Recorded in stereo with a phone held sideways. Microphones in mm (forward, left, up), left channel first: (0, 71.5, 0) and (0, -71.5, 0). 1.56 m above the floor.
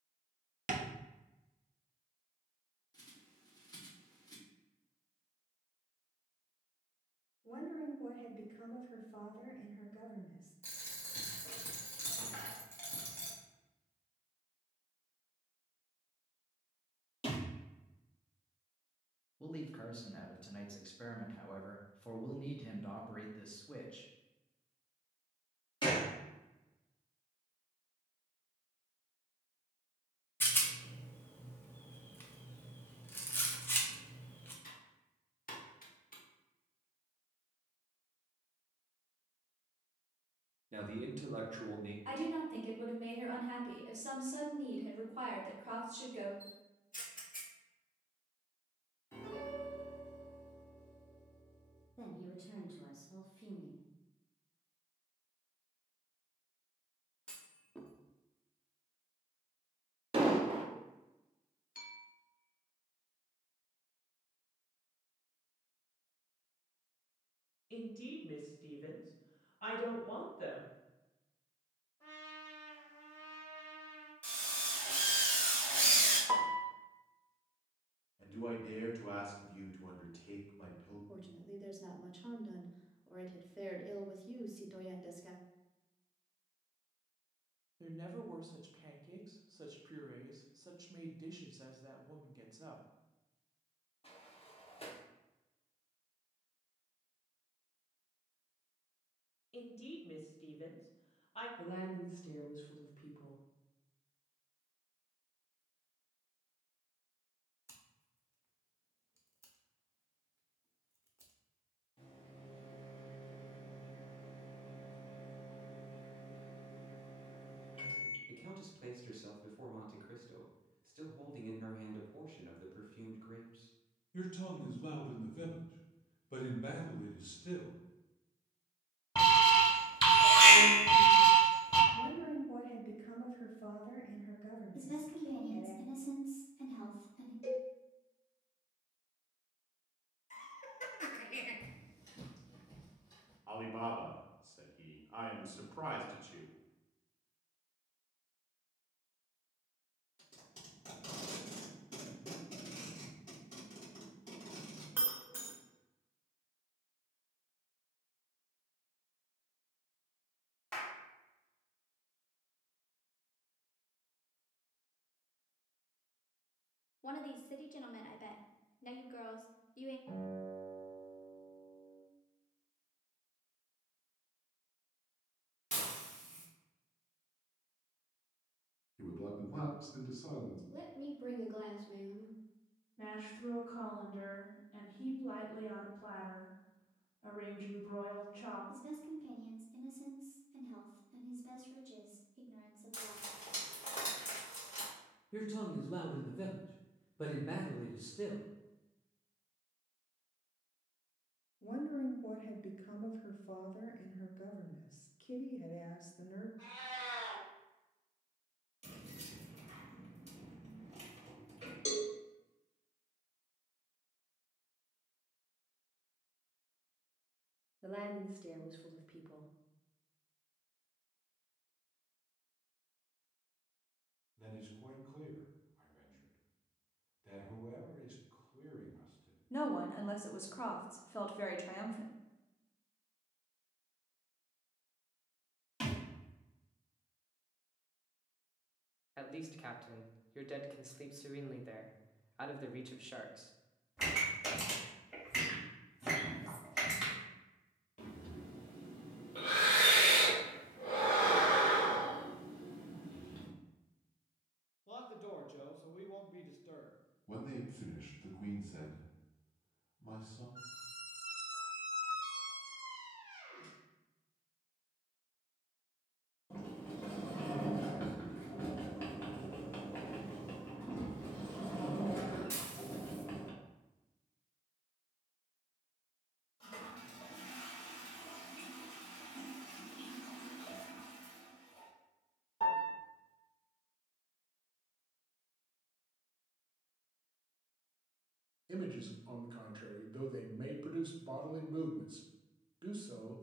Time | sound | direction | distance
0.7 | tapping | 60° right (ahead or behind) | 0.6 m
2.9 | a bird | 25° left (ahead or behind) | 0.8 m
7.4 | a woman speaking | 65° left (ahead or behind) | 1.4 m
10.6 | a dropped coin | 15° left (ahead or behind) | 1.0 m
17.2 | a thud | 40° left (ahead or behind) | 2.0 m
19.4 | a man speaking | 10° left (ahead or behind) | 0.6 m
25.8 | a gunshot | 35° left (ahead or behind) | 1.3 m
30.4 | a rattle | 15° left (ahead or behind) | 0.5 m
34.6 | typing on a keyboard | 85° left | 0.8 m
40.7 | a man speaking | 60° right (ahead or behind) | 0.7 m
42.0 | a woman speaking | 55° right (ahead or behind) | 1.1 m
46.4 | a camera shutter | 70° left (ahead or behind) | 0.8 m
49.1 | a piano | 20° left (ahead or behind) | 1.6 m
52.0 | a woman speaking | 20° left (ahead or behind) | 0.7 m
57.3 | a clunk | 10° left (ahead or behind) | 0.5 m
60.1 | an explosion | 40° right (ahead or behind) | 0.7 m
61.8 | a bell | 75° left (ahead or behind) | 0.7 m
67.7 | a woman speaking | 75° left (ahead or behind) | 1.8 m
72.0 | a trumpet | 20° left (ahead or behind) | 1.4 m
74.2 | a drill | 10° left (ahead or behind) | 1.6 m
76.3 | a piano | 15° right (ahead or behind) | 0.6 m
78.2 | a man speaking | 45° left (ahead or behind) | 1.1 m
81.1 | a woman speaking | centre (ahead or behind) | 0.8 m
87.8 | a woman speaking | 25° right (ahead or behind) | 0.6 m
94.0 | a sliding door | 45° left (ahead or behind) | 0.6 m
99.5 | a woman speaking | 50° left (ahead or behind) | 0.8 m
101.6 | a woman speaking | 65° left (ahead or behind) | 1.0 m
107.7 | scissors | 20° right (ahead or behind) | 0.7 m
112.0 | a microwave | 40° left (ahead or behind) | 0.8 m
118.3 | a man speaking | 85° right | 1.1 m
124.1 | a man speaking | 65° left (ahead or behind) | 0.9 m
129.2 | an alarm | 30° left (ahead or behind) | 1.4 m
131.9 | a woman speaking | 65° left (ahead or behind) | 1.2 m
134.7 | a woman speaking | 80° left | 1.6 m
137.4 | a cowbell | 45° left (ahead or behind) | 1.4 m
140.3 | laughter | 60° left (ahead or behind) | 0.6 m
141.6 | footsteps | 15° left (ahead or behind) | 1.7 m
143.5 | a man speaking | 20° right (ahead or behind) | 0.7 m
150.2 | tape being pulled | 60° left (ahead or behind) | 1.7 m
155.0 | breaking glass | 15° right (ahead or behind) | 0.8 m
160.7 | a clap | 5° left (ahead or behind) | 1.1 m
167.0 | a woman speaking | 65° left (ahead or behind) | 0.5 m
170.1 | a guitar | 40° left (ahead or behind) | 1.7 m
175.7 | dishes clattering | 55° left (ahead or behind) | 1.3 m
179.0 | a man speaking | 25° left (ahead or behind) | 1.8 m
180.7 | a woman speaking | 20° right (ahead or behind) | 1.0 m
183.0 | a woman speaking | 80° left | 1.6 m
188.7 | a woman speaking | 65° right (ahead or behind) | 0.9 m
192.9 | frying | 55° left (ahead or behind) | 1.8 m
195.3 | a man speaking | 15° left (ahead or behind) | 0.5 m
201.6 | a woman speaking | 65° left (ahead or behind) | 0.6 m
206.6 | a cat meowing | 30° left (ahead or behind) | 1.8 m
208.8 | keys jangling | 50° right (ahead or behind) | 1.1 m
211.8 | a cowbell | 55° left (ahead or behind) | 0.5 m
217.8 | a woman speaking | 10° right (ahead or behind) | 0.6 m
224.4 | a man speaking | 5° right (ahead or behind) | 1.5 m
229.5 | a woman speaking | 15° left (ahead or behind) | 0.6 m
235.8 | a thud | 5° left (ahead or behind) | 1.4 m
239.2 | a man speaking | 5° right (ahead or behind) | 0.6 m
244.0 | a pop | 5° right (ahead or behind) | 1.5 m
248.0 | breathing | 65° left (ahead or behind) | 1.4 m
254.9 | a man speaking | 55° left (ahead or behind) | 0.6 m
257.3 | a man speaking | 80° left | 1.8 m
260.6 | a squeak | 30° right (ahead or behind) | 1.0 m
266.5 | a sliding door | 15° left (ahead or behind) | 0.9 m
272.5 | dishes clattering | 15° left (ahead or behind) | 1.5 m
276.6 | a toilet flushing | 35° left (ahead or behind) | 1.4 m
282.6 | a piano | 50° left (ahead or behind) | 1.4 m
288.7 | a man speaking | 35° right (ahead or behind) | 0.7 m